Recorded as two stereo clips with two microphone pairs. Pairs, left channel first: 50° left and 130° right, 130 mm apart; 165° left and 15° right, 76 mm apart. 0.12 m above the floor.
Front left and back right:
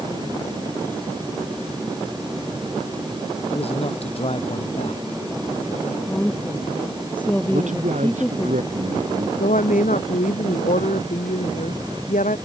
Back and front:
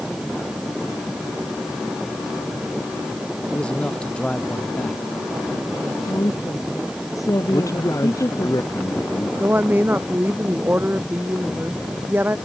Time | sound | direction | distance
3.5 | a man speaking | 90° left | ?
6.1 | a woman speaking | 130° left | ?
7.5 | a man speaking | 155° right | ?
9.4 | a woman speaking | 45° left | ?